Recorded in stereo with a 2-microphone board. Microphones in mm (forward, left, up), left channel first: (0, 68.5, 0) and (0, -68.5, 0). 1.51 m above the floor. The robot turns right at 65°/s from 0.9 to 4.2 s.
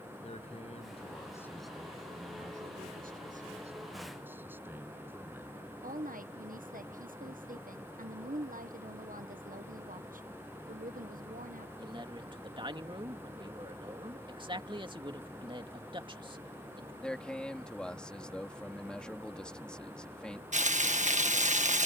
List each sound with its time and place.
0.2 s a man speaking: 130° left; by 5.7 s 15° right
5.8 s a woman speaking: 80° right
11.8 s a man speaking: 35° right (ahead or behind)
17.0 s a man speaking: 5° left (ahead or behind)
20.5 s frying: 60° right (ahead or behind)